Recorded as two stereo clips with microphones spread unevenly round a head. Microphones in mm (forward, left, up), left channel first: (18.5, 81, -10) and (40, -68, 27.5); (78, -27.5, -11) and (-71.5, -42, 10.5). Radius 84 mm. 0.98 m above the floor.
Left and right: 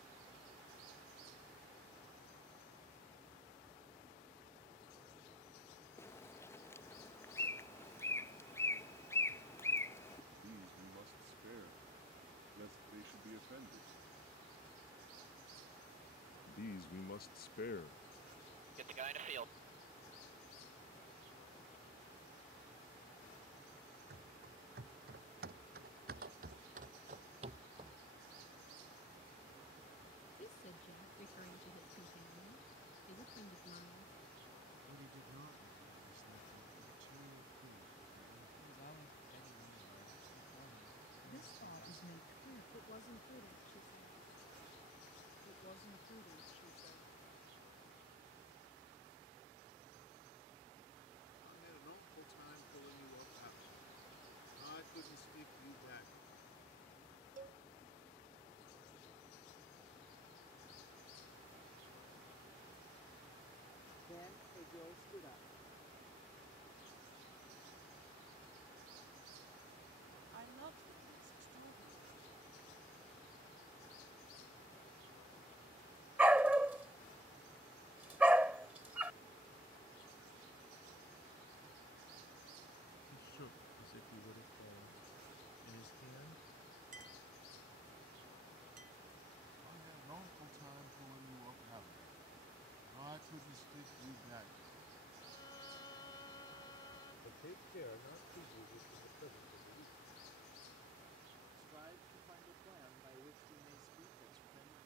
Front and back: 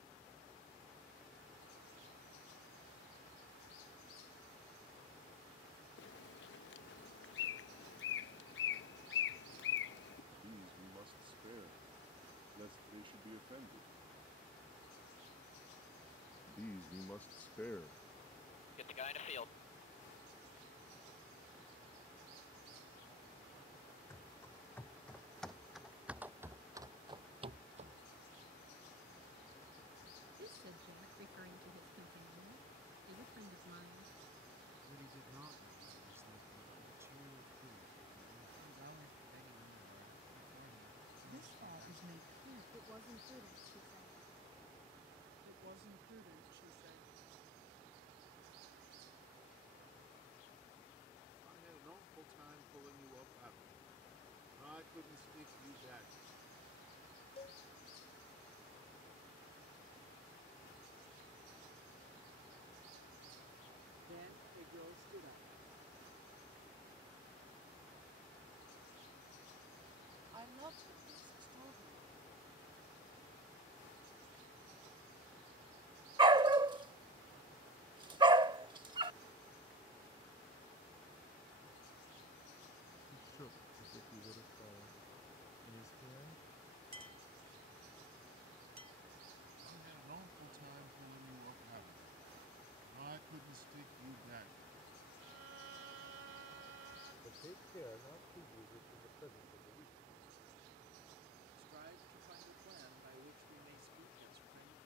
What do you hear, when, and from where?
6.0 s a bird: 25° left
10.3 s a man speaking: 115° right
16.5 s a man speaking: 85° left
18.8 s a man speaking: 35° right
24.1 s running footsteps: 70° right; by 28.0 s 140° right
30.4 s a woman speaking: 155° left
34.9 s a man speaking: 100° right
38.6 s a man speaking: 150° left
41.2 s a woman speaking: 140° left
42.7 s a woman speaking: 105° left
45.5 s a woman speaking: 150° left
51.4 s a man speaking: 100° left
57.4 s a cowbell: 45° right
64.1 s a woman speaking: 170° left
70.3 s a woman speaking: 115° right
76.2 s a dog barking: 140° right
83.1 s a man speaking: 80° left
86.9 s a clink: 125° right
89.6 s a man speaking: 150° right
95.2 s a violin: 170° left
97.2 s a man speaking: 80° left
101.6 s a man speaking: 155° right